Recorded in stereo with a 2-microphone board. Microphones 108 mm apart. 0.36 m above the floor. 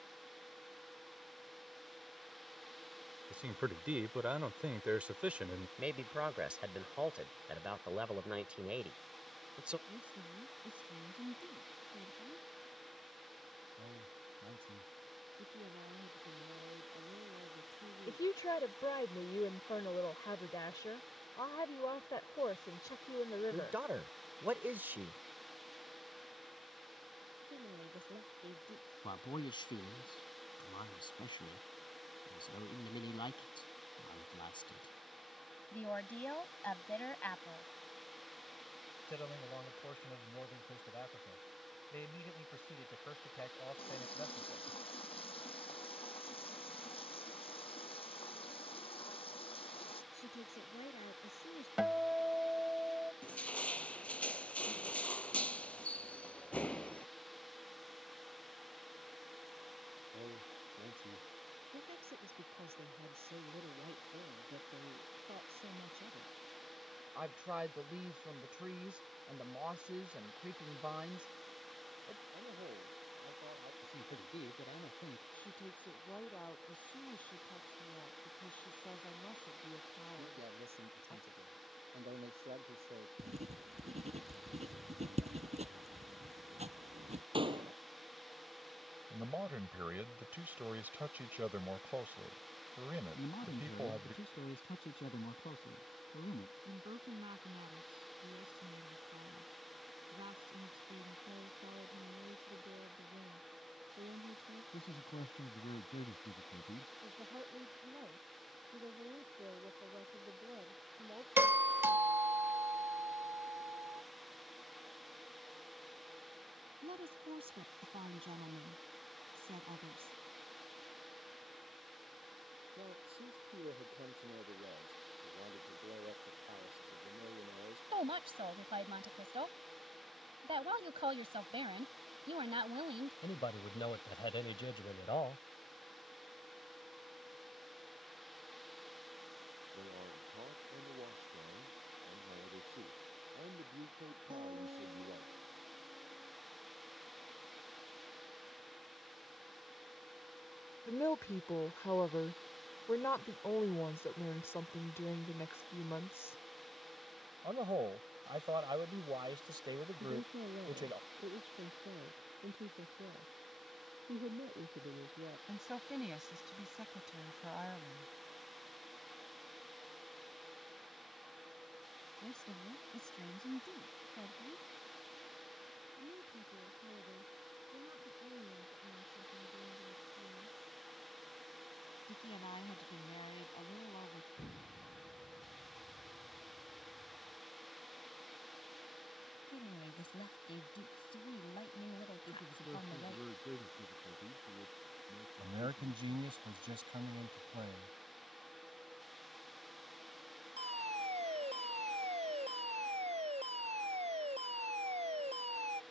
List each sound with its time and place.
3.3 s a man speaking: 10° right (ahead or behind)
5.8 s a man speaking: 10° right (ahead or behind)
9.9 s a woman speaking: 10° right (ahead or behind)
13.8 s a man speaking: 60° right (ahead or behind)
15.4 s a woman speaking: 80° right
18.1 s a woman speaking: 40° left (ahead or behind)
23.5 s a man speaking: 20° right (ahead or behind)
27.5 s a woman speaking: 55° right (ahead or behind)
29.0 s a man speaking: 45° left (ahead or behind)
35.7 s a woman speaking: 15° left (ahead or behind)
39.1 s a man speaking: 20° left (ahead or behind)
43.8 s a running tap: 55° left (ahead or behind)
50.1 s a woman speaking: 75° left (ahead or behind)
51.8 s a guitar: 5° right (ahead or behind)
53.2 s crushing: 10° left (ahead or behind)
60.1 s a man speaking: 55° right (ahead or behind)
61.7 s a woman speaking: 65° right (ahead or behind)
67.2 s a woman speaking: 10° right (ahead or behind)
72.3 s a man speaking: 85° right
73.8 s a man speaking: 65° left (ahead or behind)
75.3 s a woman speaking: 15° left (ahead or behind)
80.2 s a man speaking: 65° right (ahead or behind)
83.2 s writing: 85° right
87.3 s a door slam: 55° right (ahead or behind)
89.1 s a man speaking: 15° right (ahead or behind)
93.1 s a man speaking: 65° left (ahead or behind)
96.7 s a woman speaking: 50° right (ahead or behind)
101.3 s a woman speaking: 65° right (ahead or behind)
104.7 s a man speaking: 65° left (ahead or behind)
107.0 s a woman speaking: 25° right (ahead or behind)
111.4 s a doorbell: 20° right (ahead or behind)
116.8 s a woman speaking: 60° right (ahead or behind)
122.8 s a man speaking: 60° right (ahead or behind)
127.9 s a woman speaking: 60° right (ahead or behind)
133.2 s a man speaking: 50° left (ahead or behind)
139.7 s a man speaking: 75° right (ahead or behind)
144.3 s a guitar: 45° right (ahead or behind)
150.9 s a woman speaking: 25° left (ahead or behind)
157.4 s a man speaking: 40° right (ahead or behind)
160.0 s a woman speaking: 75° right (ahead or behind)
165.5 s a woman speaking: 5° right (ahead or behind)
172.2 s a woman speaking: 5° left (ahead or behind)
176.0 s a woman speaking: 25° right (ahead or behind)
182.1 s a woman speaking: 55° left (ahead or behind)
184.4 s an explosion: 60° left (ahead or behind)
189.5 s a woman speaking: 55° left (ahead or behind)
192.3 s a man speaking: 5° left (ahead or behind)
195.4 s a man speaking: 50° right (ahead or behind)
200.6 s a fire alarm: 80° right